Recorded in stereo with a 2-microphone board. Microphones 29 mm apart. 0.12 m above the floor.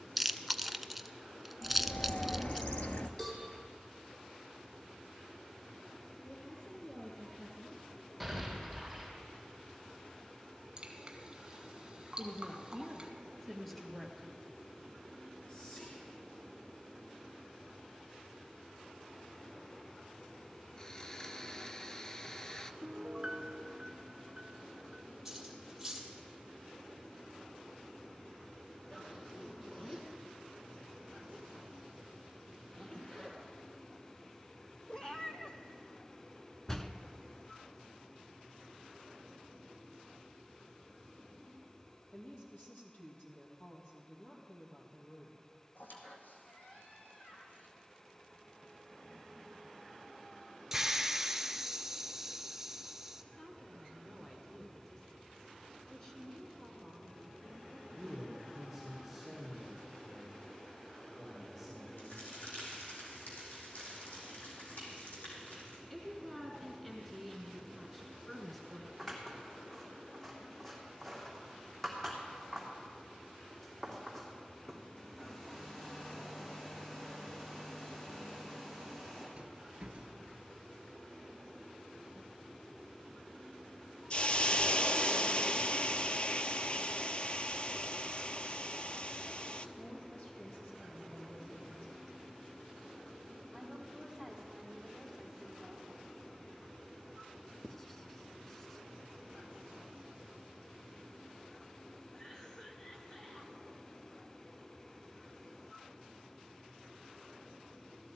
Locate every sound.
0.2 s chewing: centre (ahead or behind), 0.5 m
1.6 s a bird: 55° left (ahead or behind), 0.7 m
3.2 s a cowbell: 15° left (ahead or behind), 3.5 m
6.2 s a woman speaking: 45° left (ahead or behind), 2.5 m
8.2 s an explosion: 5° left (ahead or behind), 3 m
10.8 s dripping: 25° right (ahead or behind), 1.5 m
12.2 s a woman speaking: centre (ahead or behind), 2 m
15.5 s whispering: 45° left (ahead or behind), 2.5 m
20.8 s sawing: 20° left (ahead or behind), 0.7 m
22.8 s a piano: 25° right (ahead or behind), 0.5 m
25.2 s cutlery clinking: 5° right (ahead or behind), 2.5 m
28.9 s a zipper: 30° left (ahead or behind), 2.5 m
34.9 s a cat meowing: 30° left (ahead or behind), 0.7 m
36.7 s a door slam: 15° left (ahead or behind), 0.8 m
42.1 s a woman speaking: 50° left (ahead or behind), 3.5 m
45.8 s a squeak: 80° left, 2.0 m
50.7 s a hiss: 10° right (ahead or behind), 0.6 m
53.2 s a woman speaking: 25° left (ahead or behind), 1.7 m
57.9 s a man speaking: 5° left (ahead or behind), 3 m
62.0 s a crack: 75° left (ahead or behind), 4.5 m
65.9 s a woman speaking: 5° left (ahead or behind), 1.7 m
69.0 s scissors: 10° left (ahead or behind), 3 m
75.0 s a hair dryer: 35° left (ahead or behind), 7 m
79.4 s a rattle: 40° right (ahead or behind), 1.0 m
84.1 s a hiss: 40° left (ahead or behind), 0.5 m
89.8 s a woman speaking: 55° left (ahead or behind), 4 m
93.5 s a woman speaking: 20° left (ahead or behind), 4 m
97.6 s writing: 15° left (ahead or behind), 0.5 m
102.1 s a cough: 25° left (ahead or behind), 1.8 m